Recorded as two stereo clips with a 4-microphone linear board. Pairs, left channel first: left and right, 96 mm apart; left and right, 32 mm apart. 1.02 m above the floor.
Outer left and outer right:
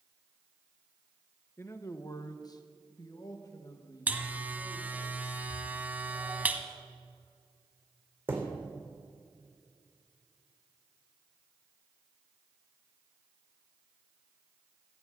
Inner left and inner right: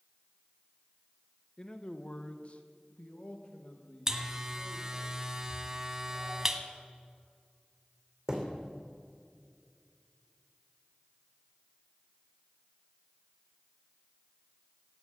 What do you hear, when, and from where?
1.6 s a man speaking: 25° left (ahead or behind), 1.0 m; by 5.1 s 30° left (ahead or behind), 3 m
4.1 s a buzzer: 15° right (ahead or behind), 1.1 m
8.3 s a thud: 20° right (ahead or behind), 3 m